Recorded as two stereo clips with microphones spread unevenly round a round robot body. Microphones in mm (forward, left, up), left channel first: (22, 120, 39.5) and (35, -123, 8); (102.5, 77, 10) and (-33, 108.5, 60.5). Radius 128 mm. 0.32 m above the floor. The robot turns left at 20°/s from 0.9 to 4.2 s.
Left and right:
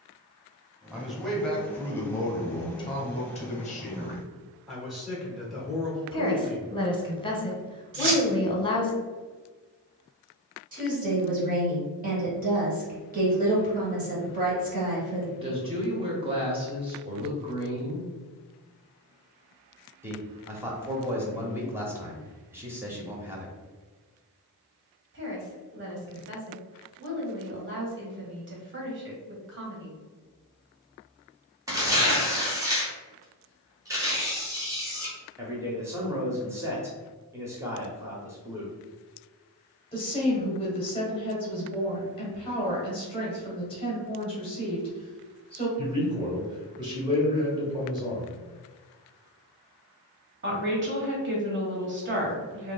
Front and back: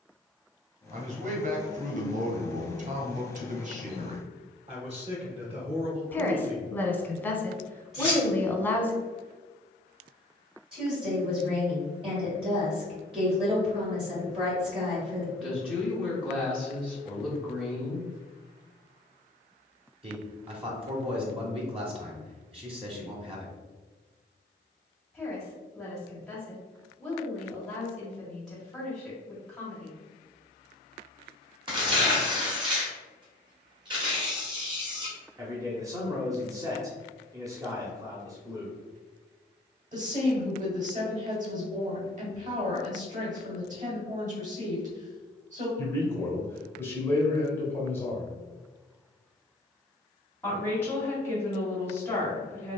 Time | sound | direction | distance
0.9 | a man speaking | 160° right | 1.1 m
4.7 | a man speaking | 160° right | 1.3 m
6.1 | a woman speaking | 25° left | 1.0 m
7.9 | keys jangling | 95° right | 1.3 m
10.7 | a woman speaking | 125° right | 1.7 m
15.4 | a woman speaking | 80° right | 1.3 m
20.0 | a man speaking | 140° right | 0.9 m
25.1 | a woman speaking | 85° right | 1.6 m
31.7 | tearing paper | 130° right | 1.3 m
35.4 | a man speaking | 110° right | 0.9 m
39.9 | a woman speaking | 155° left | 1.6 m
45.8 | a man speaking | 40° right | 1.7 m
50.4 | a woman speaking | 70° right | 1.5 m